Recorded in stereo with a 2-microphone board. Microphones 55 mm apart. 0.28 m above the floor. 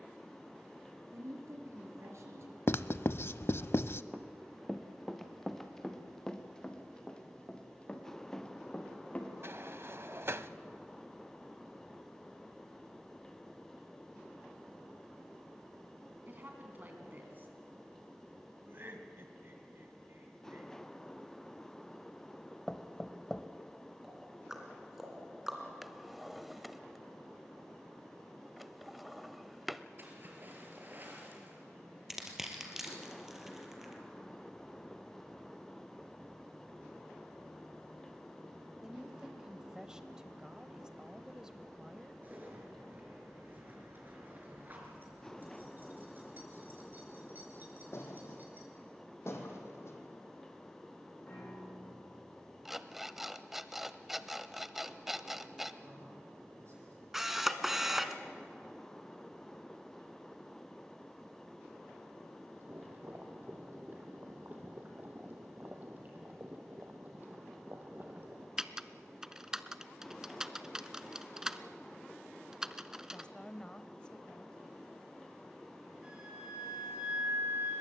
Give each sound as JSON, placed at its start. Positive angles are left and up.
{"t": 1.1, "sound": "a woman speaking", "side_deg": -65, "distance_m": 4.5}
{"t": 2.7, "sound": "writing", "side_deg": 55, "distance_m": 0.5}
{"t": 4.1, "sound": "running footsteps", "side_deg": -10, "distance_m": 1.6}
{"t": 9.4, "sound": "a sliding door", "side_deg": -55, "distance_m": 0.6}
{"t": 16.3, "sound": "a woman speaking", "side_deg": -40, "distance_m": 3.0}
{"t": 18.6, "sound": "laughter", "side_deg": -45, "distance_m": 2.0}
{"t": 22.7, "sound": "knocking", "side_deg": 15, "distance_m": 1.0}
{"t": 24.0, "sound": "ticking", "side_deg": -10, "distance_m": 3.0}
{"t": 25.8, "sound": "a drawer", "side_deg": 0, "distance_m": 0.6}
{"t": 30.0, "sound": "a splash", "side_deg": -40, "distance_m": 4.0}
{"t": 32.1, "sound": "crushing", "side_deg": -5, "distance_m": 2.5}
{"t": 38.8, "sound": "a woman speaking", "side_deg": -15, "distance_m": 1.0}
{"t": 42.2, "sound": "a zipper", "side_deg": -35, "distance_m": 4.5}
{"t": 47.9, "sound": "a thud", "side_deg": 55, "distance_m": 3.0}
{"t": 51.3, "sound": "a piano", "side_deg": 35, "distance_m": 7.5}
{"t": 52.6, "sound": "an alarm clock", "side_deg": -5, "distance_m": 0.7}
{"t": 55.8, "sound": "a man speaking", "side_deg": -60, "distance_m": 8.5}
{"t": 57.1, "sound": "a camera shutter", "side_deg": -5, "distance_m": 1.0}
{"t": 62.5, "sound": "boiling", "side_deg": -35, "distance_m": 2.5}
{"t": 68.6, "sound": "typing on a keyboard", "side_deg": -10, "distance_m": 0.6}
{"t": 73.1, "sound": "a woman speaking", "side_deg": 20, "distance_m": 1.2}
{"t": 76.0, "sound": "a flute", "side_deg": -20, "distance_m": 7.0}